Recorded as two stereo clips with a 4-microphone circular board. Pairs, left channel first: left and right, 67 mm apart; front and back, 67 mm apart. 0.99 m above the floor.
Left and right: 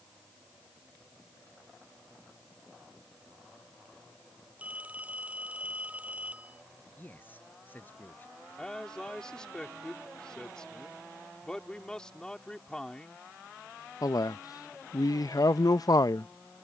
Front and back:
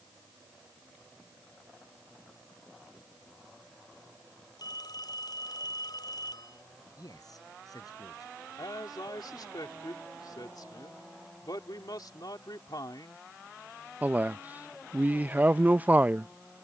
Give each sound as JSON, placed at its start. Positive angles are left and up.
{"t": 4.6, "sound": "a phone ringing", "azimuth_deg": -20}
{"t": 7.0, "sound": "a man speaking", "azimuth_deg": 30}
{"t": 8.6, "sound": "a man speaking", "azimuth_deg": 10}
{"t": 14.0, "sound": "a man speaking", "azimuth_deg": 115}